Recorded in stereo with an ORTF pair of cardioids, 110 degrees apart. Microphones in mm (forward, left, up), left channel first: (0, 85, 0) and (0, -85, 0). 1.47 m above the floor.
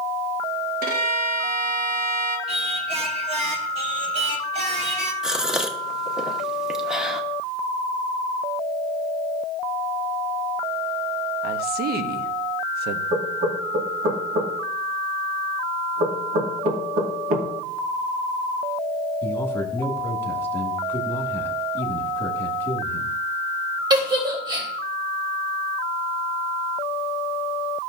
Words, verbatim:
I see, said... He offered no protest and could not have, even if Kirk had killed him.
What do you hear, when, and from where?
0.8 s a violin: 60° right, 1.6 m
2.5 s singing: 40° right, 1.5 m
5.2 s a gasp: 5° right, 1.2 m
11.4 s a woman speaking: 70° right, 1.0 m
13.1 s knocking: 60° right, 2 m
19.2 s a man speaking: 15° left, 2 m
23.9 s a giggle: 25° right, 3.5 m